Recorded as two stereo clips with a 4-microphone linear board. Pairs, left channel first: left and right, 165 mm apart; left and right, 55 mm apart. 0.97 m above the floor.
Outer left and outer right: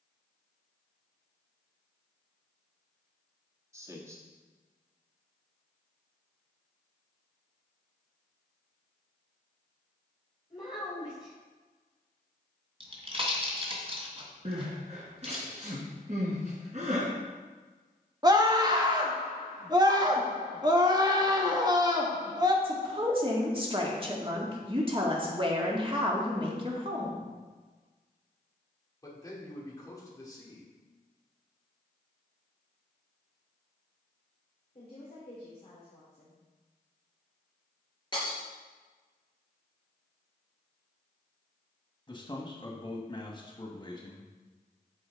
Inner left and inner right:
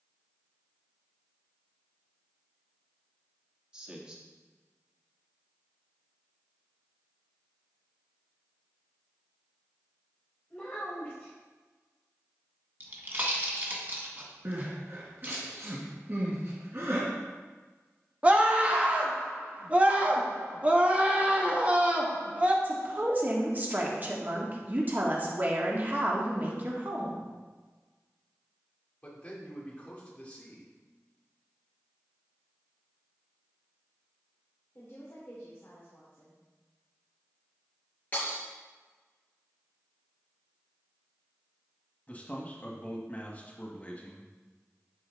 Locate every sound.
3.7 s a man speaking: 20° right (ahead or behind), 1.7 m
10.5 s a child speaking: 30° left (ahead or behind), 3.5 m
12.8 s a pop: 35° right (ahead or behind), 2 m
14.4 s crying: 45° right (ahead or behind), 3 m
18.2 s a scream: 25° right (ahead or behind), 1.8 m
22.6 s a woman speaking: 35° right (ahead or behind), 1.8 m
29.0 s a man speaking: 20° left (ahead or behind), 2.5 m
34.8 s a woman speaking: 40° left (ahead or behind), 3 m
38.1 s breaking glass: 30° left (ahead or behind), 4 m
42.1 s a man speaking: 30° left (ahead or behind), 1.6 m